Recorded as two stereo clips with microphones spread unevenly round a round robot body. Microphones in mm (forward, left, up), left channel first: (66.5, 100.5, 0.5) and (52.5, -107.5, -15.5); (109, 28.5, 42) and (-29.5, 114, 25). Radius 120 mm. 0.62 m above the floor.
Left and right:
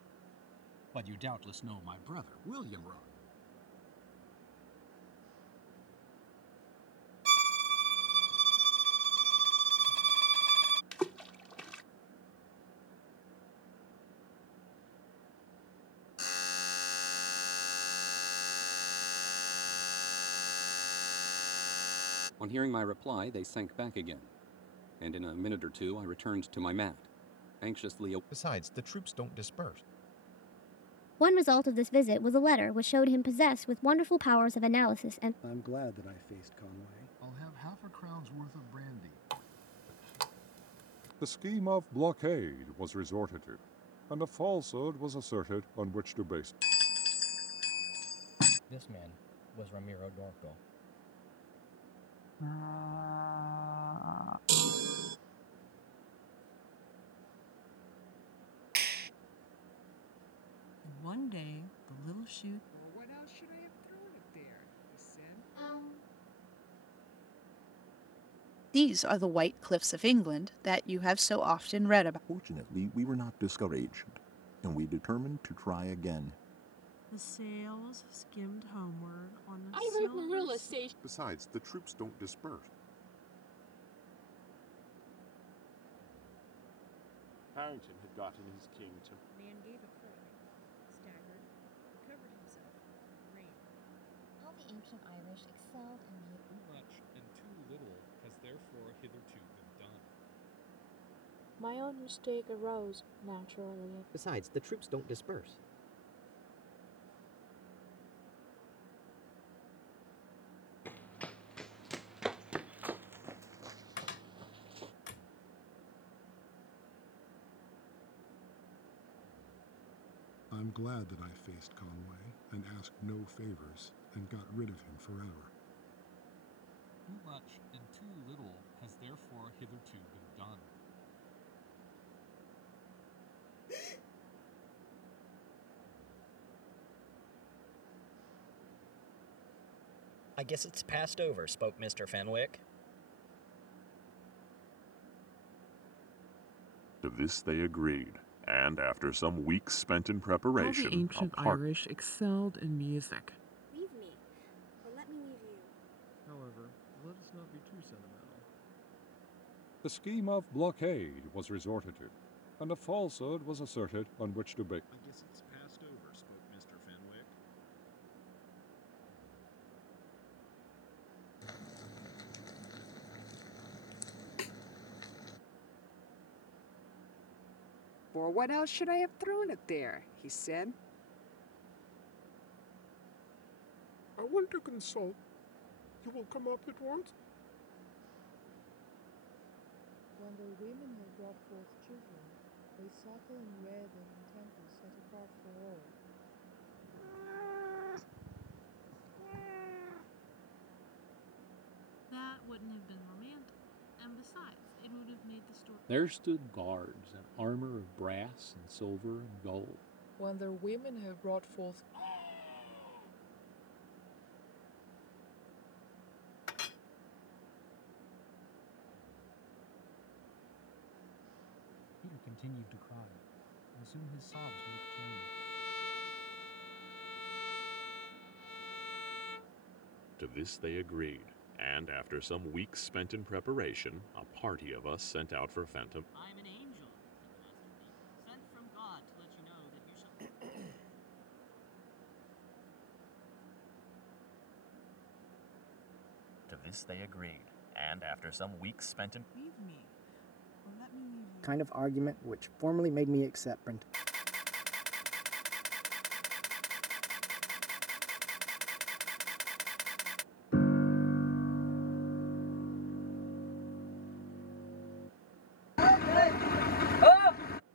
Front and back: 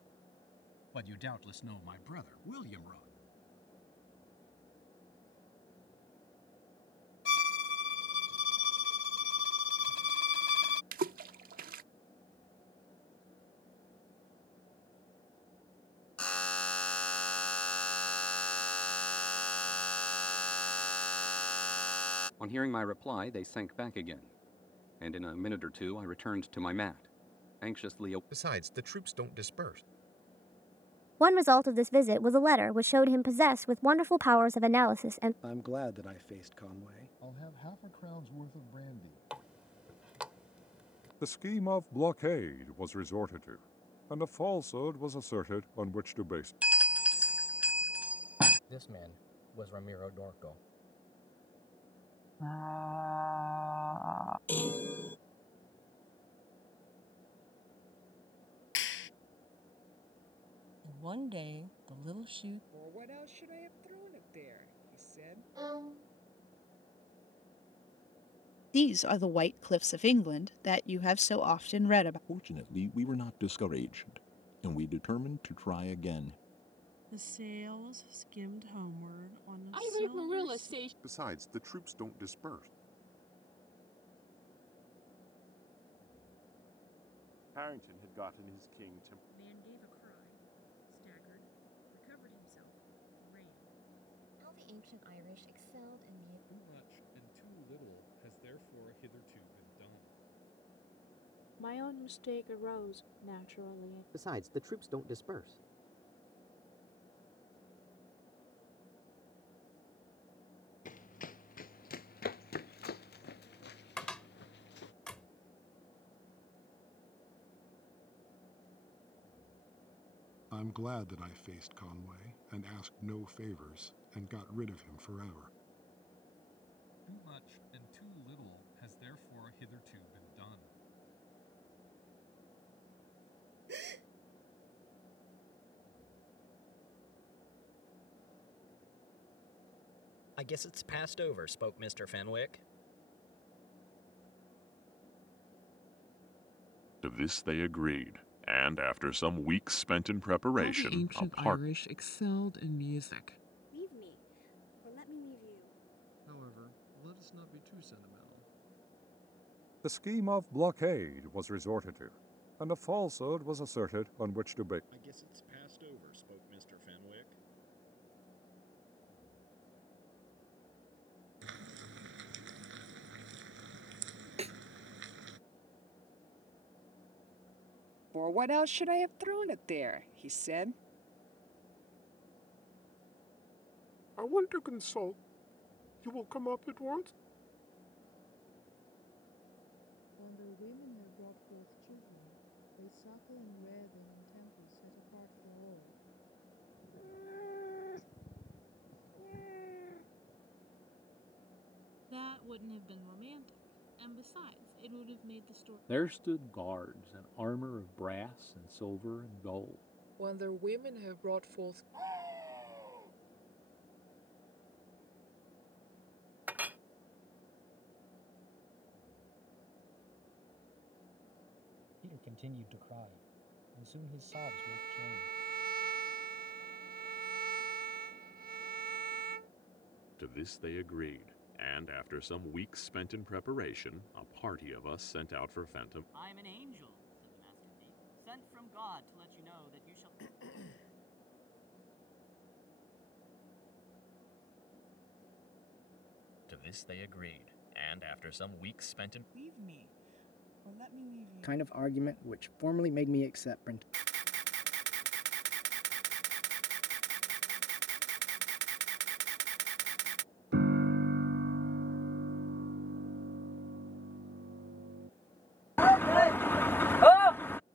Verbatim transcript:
But you doubtless know my brother, William Rook. On hearing my reply, they sank back again, and in a minute or two I returned to my mat, anxiously. Besides, the troops don't disperse. One result of this visit was a letter which showed him possessed with wonderful powers of analysis and... I'm glad that I faced Conway. I'll have half a crown's worth of brandy. The scheme of blockade was resorted to, and a falsehood was asserted on which to base it. This man was Ramiro Dorco. Uh... One day, the little shoot... Well, what else should I have thrown it there? He said. These are the White Cliffs of England that you have so often read about. Fortunately, we were not discouraged, and we determined to try again. The sails skimmed homeward on the I heard Marilla say... Besides, the troops don't disperse. Harrington had gotten his king to... The man gave a cry, staggered, recovered himself, and ran. How the ancient Irish excelled in the... Too much and too little has therefore hitherto been done. My own mistake arose, naturally. Besides, the troops don't disperse. I'm glad that I faced Conway and asked no favors and got rid of him forever. Too much and too little has therefore hitherto been done. I guess it's passed over, spoke Mister Fenwick. To this they agreed. And after some weeks spent in preparation, all the ancient Irish excelled in music. Leave me, or let me leave you. However, let us not be too sentimental. The scheme of blockade was resorted to, and a falsehood was asserted on which to base. I guess it's passed over, spoke Mister Fenwick. For what else should I have thrown it there? He said. I want to consult. You will come up at once? When the women have brought forth children, they suckle and rear them in temples set apart for all. That wouldn't have been romantic. And besides, it would have made the story... There stood guards in armor of brass and silver and gold. When their women have brought forth... Peter continued to cry, and soon his sobs woke Jane. To this they agreed. And after some weeks spent in preparation, a party of us sent out for Phantom. I'm an angel, said the Master Thief, sent from God to let you know that you shall... To this they agreed, and after some weeks spent in... Leave me, or let me leave you. Kind of argument which formally made me accept Brent.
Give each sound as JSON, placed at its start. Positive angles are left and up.
{"t": 0.9, "sound": "a man speaking", "azimuth_deg": -40}
{"t": 7.2, "sound": "a violin", "azimuth_deg": -65}
{"t": 10.9, "sound": "a splash", "azimuth_deg": 175}
{"t": 16.2, "sound": "a buzzer", "azimuth_deg": 50}
{"t": 22.4, "sound": "a man speaking", "azimuth_deg": -120}
{"t": 28.3, "sound": "a man speaking", "azimuth_deg": 150}
{"t": 31.2, "sound": "a woman speaking", "azimuth_deg": 100}
{"t": 35.4, "sound": "a man speaking", "azimuth_deg": 65}
{"t": 37.2, "sound": "a man speaking", "azimuth_deg": -100}
{"t": 39.3, "sound": "a running tap", "azimuth_deg": -125}
{"t": 41.2, "sound": "a man speaking", "azimuth_deg": -95}
{"t": 46.6, "sound": "a bell", "azimuth_deg": 65}
{"t": 48.7, "sound": "a man speaking", "azimuth_deg": 35}
{"t": 52.4, "sound": "frying", "azimuth_deg": 50}
{"t": 54.5, "sound": "a chime", "azimuth_deg": -115}
{"t": 58.8, "sound": "a clap", "azimuth_deg": -50}
{"t": 60.8, "sound": "a woman speaking", "azimuth_deg": 90}
{"t": 62.7, "sound": "a woman speaking", "azimuth_deg": 100}
{"t": 65.5, "sound": "a violin", "azimuth_deg": 80}
{"t": 68.7, "sound": "a woman speaking", "azimuth_deg": -10}
{"t": 72.3, "sound": "a man speaking", "azimuth_deg": -40}
{"t": 77.1, "sound": "a woman speaking", "azimuth_deg": 115}
{"t": 79.7, "sound": "a woman speaking", "azimuth_deg": -155}
{"t": 81.0, "sound": "a man speaking", "azimuth_deg": -155}
{"t": 87.5, "sound": "a man speaking", "azimuth_deg": -150}
{"t": 89.3, "sound": "a woman speaking", "azimuth_deg": -40}
{"t": 94.4, "sound": "a woman speaking", "azimuth_deg": -165}
{"t": 96.5, "sound": "a man speaking", "azimuth_deg": -65}
{"t": 101.6, "sound": "a woman speaking", "azimuth_deg": -30}
{"t": 104.1, "sound": "a man speaking", "azimuth_deg": -145}
{"t": 110.8, "sound": "running footsteps", "azimuth_deg": 5}
{"t": 114.0, "sound": "a cupboard door", "azimuth_deg": 55}
{"t": 120.5, "sound": "a man speaking", "azimuth_deg": 65}
{"t": 127.1, "sound": "a man speaking", "azimuth_deg": -35}
{"t": 133.7, "sound": "a gasp", "azimuth_deg": 140}
{"t": 140.4, "sound": "a man speaking", "azimuth_deg": -45}
{"t": 147.0, "sound": "a man speaking", "azimuth_deg": -140}
{"t": 150.6, "sound": "a woman speaking", "azimuth_deg": -15}
{"t": 153.7, "sound": "a woman speaking", "azimuth_deg": -65}
{"t": 156.3, "sound": "a man speaking", "azimuth_deg": -175}
{"t": 159.8, "sound": "a man speaking", "azimuth_deg": 120}
{"t": 164.9, "sound": "a man speaking", "azimuth_deg": 110}
{"t": 171.4, "sound": "frying", "azimuth_deg": 160}
{"t": 174.4, "sound": "a snare drum", "azimuth_deg": 95}
{"t": 178.1, "sound": "a woman speaking", "azimuth_deg": 135}
{"t": 184.2, "sound": "a man speaking", "azimuth_deg": 50}
{"t": 190.2, "sound": "a woman speaking", "azimuth_deg": -45}
{"t": 196.8, "sound": "a cat meowing", "azimuth_deg": -90}
{"t": 202.1, "sound": "a woman speaking", "azimuth_deg": 95}
{"t": 205.9, "sound": "a man speaking", "azimuth_deg": -115}
{"t": 210.2, "sound": "a woman speaking", "azimuth_deg": 140}
{"t": 211.9, "sound": "a scream", "azimuth_deg": 80}
{"t": 216.5, "sound": "a clink", "azimuth_deg": 75}
{"t": 222.0, "sound": "a man speaking", "azimuth_deg": 100}
{"t": 224.3, "sound": "a violin", "azimuth_deg": 130}
{"t": 230.2, "sound": "a man speaking", "azimuth_deg": -55}
{"t": 236.1, "sound": "a man speaking", "azimuth_deg": 70}
{"t": 240.2, "sound": "throat clearing", "azimuth_deg": -45}
{"t": 246.5, "sound": "a man speaking", "azimuth_deg": -15}
{"t": 249.3, "sound": "a woman speaking", "azimuth_deg": 105}
{"t": 251.4, "sound": "a man speaking", "azimuth_deg": -25}
{"t": 253.9, "sound": "a camera shutter", "azimuth_deg": 175}
{"t": 260.5, "sound": "a piano", "azimuth_deg": 140}
{"t": 265.8, "sound": "a shout", "azimuth_deg": 50}